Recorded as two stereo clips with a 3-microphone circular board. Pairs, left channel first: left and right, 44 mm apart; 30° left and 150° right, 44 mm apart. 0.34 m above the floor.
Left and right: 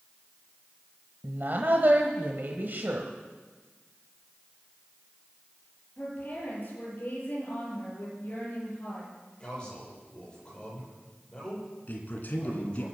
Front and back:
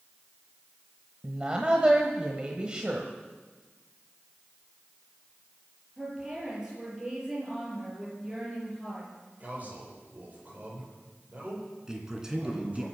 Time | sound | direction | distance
1.2 | a woman speaking | 90° right | 1.2 m
6.0 | a woman speaking | 140° left | 7.5 m
9.4 | a man speaking | 160° left | 9.5 m
11.9 | a man speaking | 135° left | 3 m